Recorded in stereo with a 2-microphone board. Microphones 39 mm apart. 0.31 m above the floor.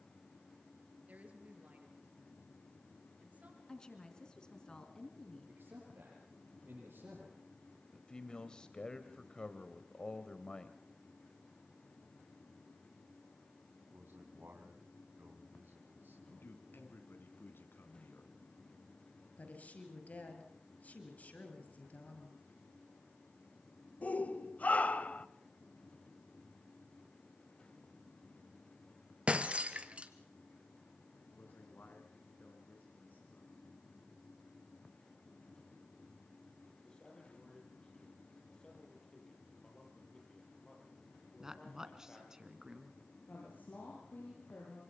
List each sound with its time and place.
1.1 s a woman speaking: 40° right (ahead or behind), 6 m
3.7 s a woman speaking: 20° left (ahead or behind), 4 m
5.5 s a man speaking: 60° right (ahead or behind), 7.5 m
7.9 s a man speaking: 20° left (ahead or behind), 1.6 m
13.9 s a man speaking: 60° right (ahead or behind), 3 m
16.3 s a man speaking: 65° left (ahead or behind), 3.5 m
19.4 s a woman speaking: 40° left (ahead or behind), 6 m
24.0 s a shout: 40° left (ahead or behind), 1.2 m
29.3 s breaking glass: 30° right (ahead or behind), 1.6 m
31.4 s a man speaking: 55° left (ahead or behind), 3 m
36.9 s a man speaking: 20° left (ahead or behind), 8 m
41.4 s a woman speaking: 15° right (ahead or behind), 3 m
43.3 s a woman speaking: 50° left (ahead or behind), 8 m